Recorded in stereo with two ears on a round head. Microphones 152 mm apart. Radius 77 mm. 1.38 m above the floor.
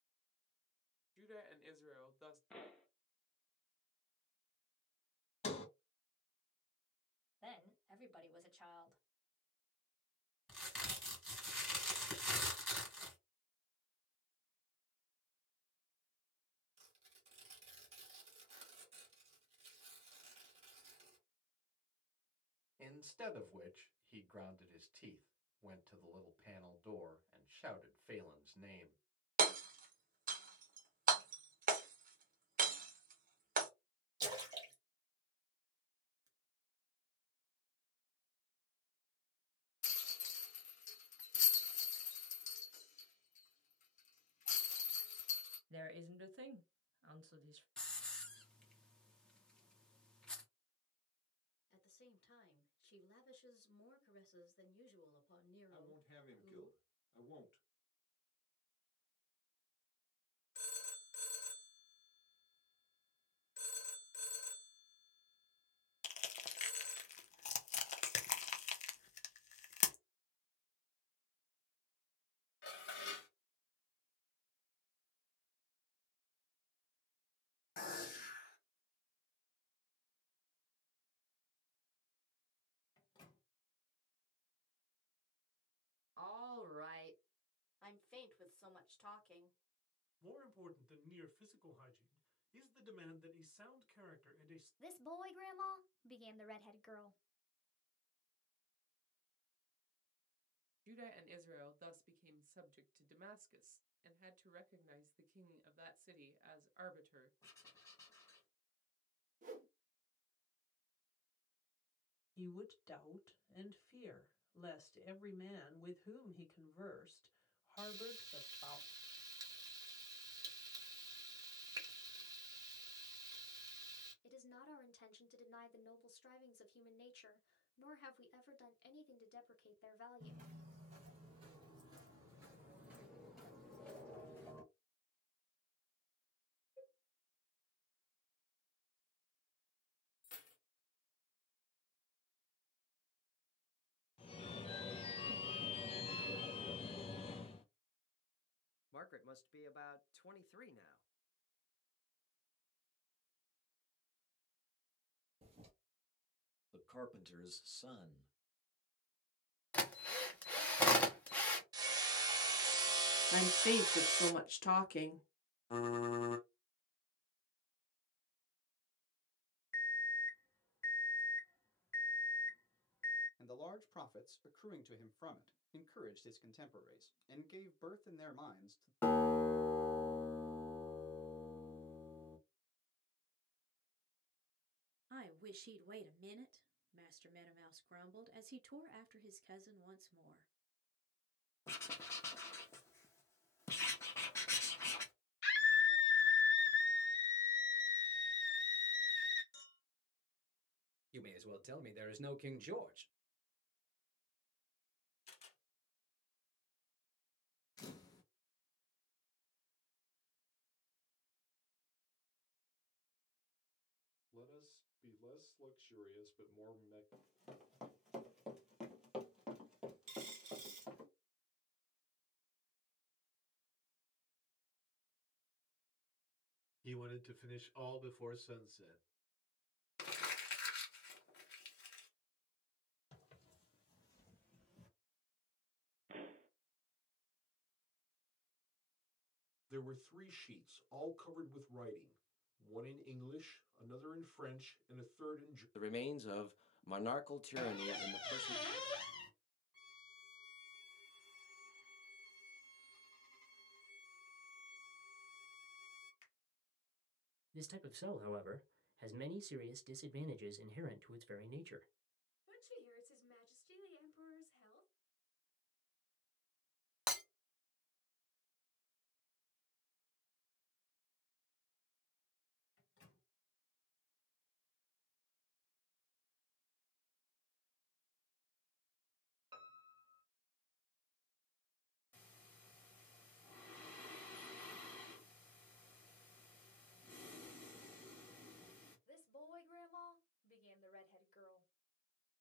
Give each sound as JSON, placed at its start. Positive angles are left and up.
{"t": 1.2, "sound": "a woman speaking", "side_deg": 0, "distance_m": 0.9}
{"t": 2.5, "sound": "a pop", "side_deg": 5, "distance_m": 0.8}
{"t": 5.4, "sound": "a sliding door", "side_deg": 40, "distance_m": 1.1}
{"t": 7.4, "sound": "a woman speaking", "side_deg": 0, "distance_m": 2.0}
{"t": 10.5, "sound": "a crack", "side_deg": 0, "distance_m": 2.0}
{"t": 16.8, "sound": "tearing paper", "side_deg": -40, "distance_m": 1.4}
{"t": 22.8, "sound": "a man speaking", "side_deg": -10, "distance_m": 1.7}
{"t": 29.4, "sound": "hammering", "side_deg": -50, "distance_m": 0.7}
{"t": 34.2, "sound": "a splash", "side_deg": -25, "distance_m": 1.3}
{"t": 39.8, "sound": "a rattle", "side_deg": 45, "distance_m": 0.8}
{"t": 45.7, "sound": "a woman speaking", "side_deg": -75, "distance_m": 1.0}
{"t": 47.8, "sound": "a hiss", "side_deg": 5, "distance_m": 1.0}
{"t": 51.7, "sound": "a woman speaking", "side_deg": 70, "distance_m": 1.7}
{"t": 55.7, "sound": "a man speaking", "side_deg": 70, "distance_m": 1.3}
{"t": 60.5, "sound": "a phone ringing", "side_deg": 40, "distance_m": 0.8}
{"t": 66.0, "sound": "crushing", "side_deg": 45, "distance_m": 0.6}
{"t": 72.6, "sound": "dishes clattering", "side_deg": 70, "distance_m": 0.9}
{"t": 77.8, "sound": "a gunshot", "side_deg": 55, "distance_m": 1.9}
{"t": 83.0, "sound": "a microwave", "side_deg": 20, "distance_m": 0.7}
{"t": 86.2, "sound": "a woman speaking", "side_deg": -75, "distance_m": 1.1}
{"t": 87.8, "sound": "a woman speaking", "side_deg": 5, "distance_m": 1.8}
{"t": 90.2, "sound": "a man speaking", "side_deg": -5, "distance_m": 1.9}
{"t": 94.8, "sound": "a woman speaking", "side_deg": 5, "distance_m": 0.7}
{"t": 100.9, "sound": "a woman speaking", "side_deg": -50, "distance_m": 0.7}
{"t": 107.4, "sound": "writing", "side_deg": 20, "distance_m": 1.9}
{"t": 109.4, "sound": "a whoosh", "side_deg": -50, "distance_m": 0.9}
{"t": 112.4, "sound": "a woman speaking", "side_deg": 20, "distance_m": 1.2}
{"t": 117.8, "sound": "frying", "side_deg": -20, "distance_m": 0.8}
{"t": 124.2, "sound": "a woman speaking", "side_deg": 70, "distance_m": 1.2}
{"t": 130.2, "sound": "footsteps", "side_deg": -45, "distance_m": 1.9}
{"t": 136.8, "sound": "a cowbell", "side_deg": 10, "distance_m": 0.7}
{"t": 140.2, "sound": "keys jangling", "side_deg": 50, "distance_m": 1.4}
{"t": 144.2, "sound": "a phone ringing", "side_deg": 35, "distance_m": 0.6}
{"t": 148.9, "sound": "a man speaking", "side_deg": 70, "distance_m": 0.6}
{"t": 155.4, "sound": "a toilet flushing", "side_deg": -35, "distance_m": 1.0}
{"t": 156.7, "sound": "a man speaking", "side_deg": 0, "distance_m": 0.9}
{"t": 159.7, "sound": "a drill", "side_deg": 10, "distance_m": 1.0}
{"t": 161.7, "sound": "hammering", "side_deg": -25, "distance_m": 0.6}
{"t": 163.3, "sound": "a woman speaking", "side_deg": 55, "distance_m": 0.8}
{"t": 165.7, "sound": "typing on a keyboard", "side_deg": 35, "distance_m": 0.6}
{"t": 169.7, "sound": "an alarm clock", "side_deg": 15, "distance_m": 0.6}
{"t": 173.4, "sound": "a man speaking", "side_deg": 25, "distance_m": 0.8}
{"t": 179.0, "sound": "a guitar", "side_deg": 10, "distance_m": 0.9}
{"t": 185.1, "sound": "a woman speaking", "side_deg": -55, "distance_m": 0.6}
{"t": 191.7, "sound": "writing", "side_deg": 15, "distance_m": 0.7}
{"t": 195.4, "sound": "a scream", "side_deg": 70, "distance_m": 1.7}
{"t": 199.5, "sound": "a clink", "side_deg": 20, "distance_m": 1.2}
{"t": 201.1, "sound": "a man speaking", "side_deg": -50, "distance_m": 0.6}
{"t": 205.3, "sound": "a camera shutter", "side_deg": 40, "distance_m": 1.4}
{"t": 207.8, "sound": "a camera shutter", "side_deg": 20, "distance_m": 0.6}
{"t": 214.3, "sound": "a man speaking", "side_deg": 30, "distance_m": 1.0}
{"t": 217.1, "sound": "running footsteps", "side_deg": 0, "distance_m": 1.4}
{"t": 220.1, "sound": "a dropped coin", "side_deg": -45, "distance_m": 1.8}
{"t": 226.8, "sound": "a man speaking", "side_deg": 5, "distance_m": 1.9}
{"t": 230.0, "sound": "crumpling", "side_deg": 70, "distance_m": 1.5}
{"t": 233.1, "sound": "footsteps", "side_deg": 40, "distance_m": 2.0}
{"t": 236.1, "sound": "a pop", "side_deg": -40, "distance_m": 0.6}
{"t": 239.7, "sound": "a man speaking", "side_deg": -5, "distance_m": 2.0}
{"t": 245.8, "sound": "a man speaking", "side_deg": 35, "distance_m": 0.5}
{"t": 247.6, "sound": "a squeak", "side_deg": 30, "distance_m": 1.0}
{"t": 249.7, "sound": "a violin", "side_deg": 5, "distance_m": 2.0}
{"t": 256.2, "sound": "a finger snap", "side_deg": 45, "distance_m": 1.4}
{"t": 257.5, "sound": "a man speaking", "side_deg": -60, "distance_m": 0.7}
{"t": 262.5, "sound": "a woman speaking", "side_deg": 75, "distance_m": 1.5}
{"t": 267.1, "sound": "breaking glass", "side_deg": -5, "distance_m": 0.9}
{"t": 272.8, "sound": "a microwave", "side_deg": 80, "distance_m": 1.6}
{"t": 279.5, "sound": "a piano", "side_deg": -25, "distance_m": 1.2}
{"t": 282.1, "sound": "breathing", "side_deg": 10, "distance_m": 1.1}
{"t": 289.1, "sound": "a woman speaking", "side_deg": 50, "distance_m": 1.5}